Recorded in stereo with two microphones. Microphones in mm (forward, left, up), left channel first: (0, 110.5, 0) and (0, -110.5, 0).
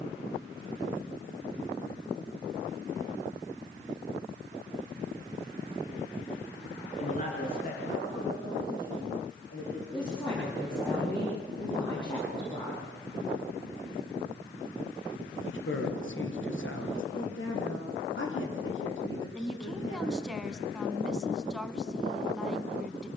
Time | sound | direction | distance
7.0 | a man speaking | 35° left (ahead or behind) | 2.5 m
9.9 | a woman speaking | 20° left (ahead or behind) | 6 m
15.4 | a man speaking | 65° left (ahead or behind) | 3.5 m
17.1 | a woman speaking | 65° left (ahead or behind) | 4.5 m
19.3 | a woman speaking | centre (ahead or behind) | 1.3 m